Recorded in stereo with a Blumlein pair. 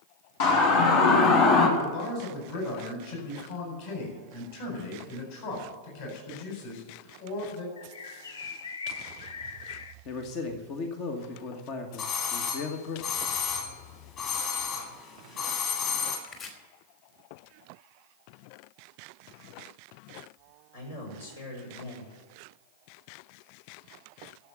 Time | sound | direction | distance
0.4 | a siren | 55° left | 3 m
1.8 | a man speaking | 55° left | 8 m
7.8 | a bird | 65° left | 0.8 m
10.1 | a man speaking | 40° left | 1.5 m
12.0 | a doorbell | 35° left | 3.5 m
16.3 | chopping | 35° left | 2.5 m
20.7 | a man speaking | 70° left | 5.5 m